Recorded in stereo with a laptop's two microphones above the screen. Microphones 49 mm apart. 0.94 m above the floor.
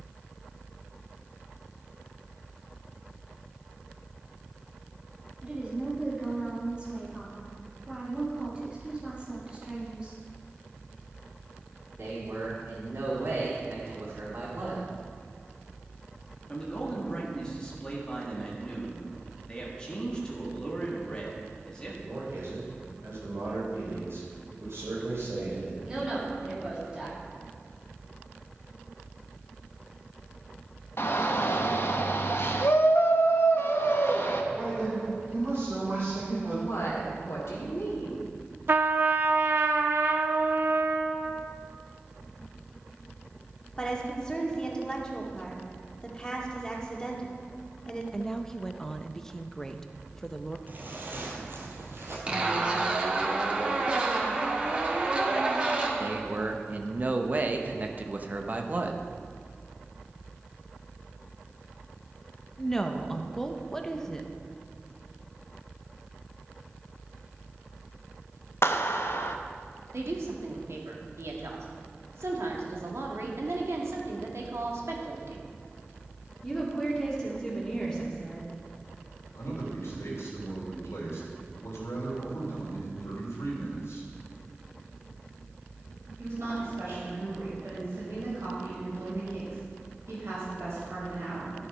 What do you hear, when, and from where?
5.4 s a woman speaking: 25° right (ahead or behind), 1.6 m
12.0 s a man speaking: 65° right (ahead or behind), 2.5 m
16.5 s a man speaking: 20° left (ahead or behind), 1.7 m
22.1 s a man speaking: 70° right (ahead or behind), 4 m
25.9 s a woman speaking: 20° right (ahead or behind), 2.5 m
31.0 s a shout: 55° left (ahead or behind), 0.9 m
34.5 s a man speaking: 55° right (ahead or behind), 3.5 m
36.7 s a woman speaking: 85° left, 2 m
38.7 s a trumpet: 55° right (ahead or behind), 0.6 m
43.8 s a woman speaking: 20° left (ahead or behind), 2 m
48.1 s a woman speaking: 10° left (ahead or behind), 0.7 m
50.7 s footsteps: 40° right (ahead or behind), 1.3 m; by 52.2 s 60° right (ahead or behind), 1.8 m
52.3 s a zipper: 25° right (ahead or behind), 1.8 m
56.0 s a man speaking: 40° right (ahead or behind), 0.7 m
62.6 s a woman speaking: 10° left (ahead or behind), 0.9 m
68.6 s a clap: 65° left (ahead or behind), 0.6 m
69.9 s a woman speaking: 80° right, 1.6 m
76.4 s a woman speaking: 20° left (ahead or behind), 2.0 m
79.3 s a man speaking: 80° left, 3 m
86.2 s a woman speaking: 70° right (ahead or behind), 4 m